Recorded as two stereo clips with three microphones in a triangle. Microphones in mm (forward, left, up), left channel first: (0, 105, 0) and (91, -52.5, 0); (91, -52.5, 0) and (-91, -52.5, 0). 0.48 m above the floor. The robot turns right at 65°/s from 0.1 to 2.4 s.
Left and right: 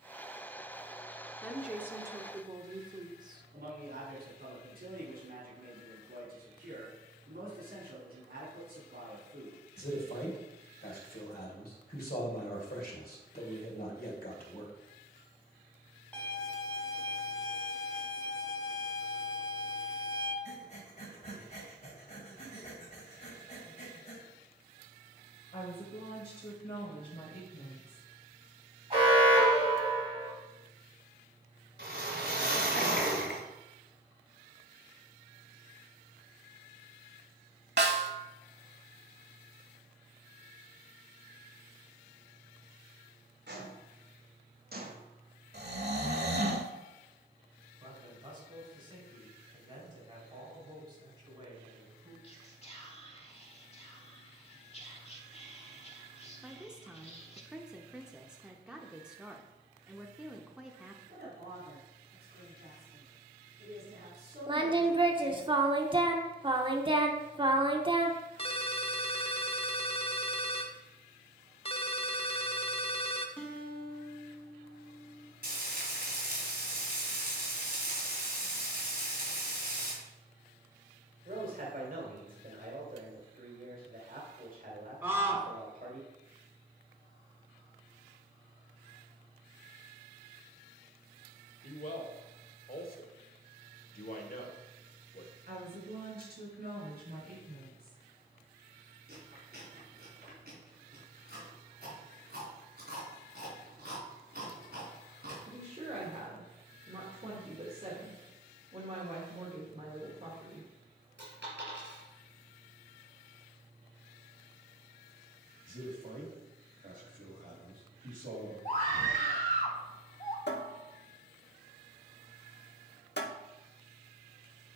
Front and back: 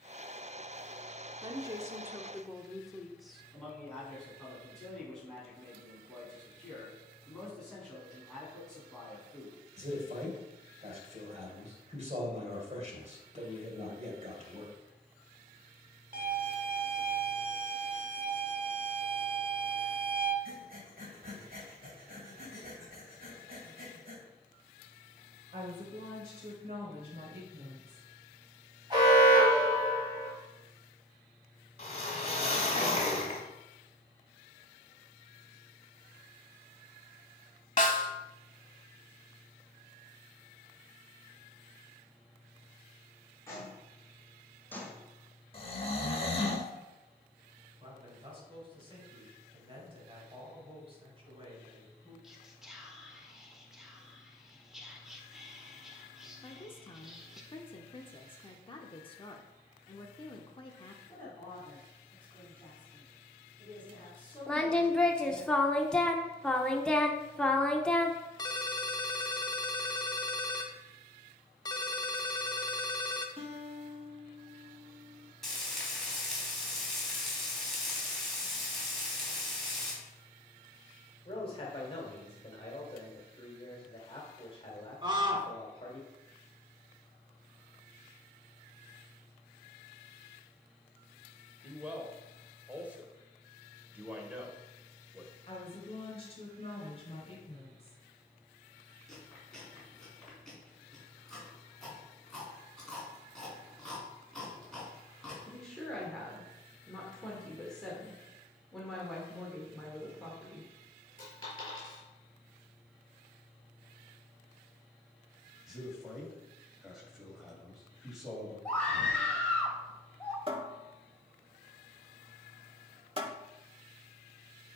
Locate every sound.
1.4 s a woman speaking: 155° right, 0.8 m; by 3.4 s 90° right, 0.8 m
3.5 s a man speaking: 85° right, 3.5 m
9.8 s a man speaking: 140° left, 3 m
16.1 s a violin: 160° right, 1.4 m
20.4 s breathing: 160° left, 3 m
25.5 s a woman speaking: 155° left, 1.7 m
28.9 s an alarm: 115° right, 4 m
31.8 s a whoosh: 55° right, 1.6 m
37.8 s a snare drum: 45° right, 0.8 m
43.5 s footsteps: 75° right, 2.5 m; by 45.0 s 85° right, 1.1 m
45.5 s snoring: 55° right, 1.2 m
47.8 s a man speaking: 120° right, 3.5 m
52.2 s whispering: 95° left, 1.6 m
56.4 s a woman speaking: 20° left, 0.7 m
61.1 s a woman speaking: 80° right, 3 m
64.5 s singing: 80° right, 0.8 m
68.4 s a ringtone: 65° left, 0.8 m
73.4 s a guitar: 155° right, 1.3 m
75.4 s frying: 90° right, 3 m
81.2 s a man speaking: 50° right, 1.9 m
85.0 s a scream: 130° right, 1.2 m
91.6 s a man speaking: 100° left, 1.5 m
95.5 s a woman speaking: 55° right, 2.5 m
99.1 s chewing: 85° right, 4 m
105.5 s a woman speaking: 85° right, 1.7 m
111.2 s a dropped coin: 70° right, 4 m
115.7 s a man speaking: 90° right, 3 m
118.7 s a scream: 85° left, 1.8 m
120.5 s a cupboard door: 125° left, 0.9 m